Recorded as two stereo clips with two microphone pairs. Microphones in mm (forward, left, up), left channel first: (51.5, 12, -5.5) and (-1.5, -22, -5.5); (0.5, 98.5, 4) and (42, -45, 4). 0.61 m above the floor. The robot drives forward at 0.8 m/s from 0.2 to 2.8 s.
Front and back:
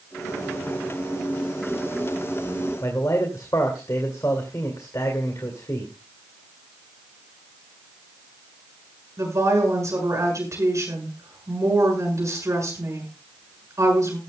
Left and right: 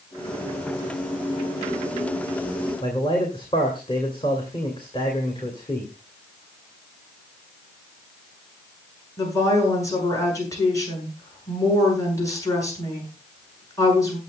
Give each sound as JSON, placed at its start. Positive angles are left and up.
{"t": 2.8, "sound": "a man speaking", "azimuth_deg": 50, "distance_m": 2.5}
{"t": 9.2, "sound": "a woman speaking", "azimuth_deg": 175, "distance_m": 7.5}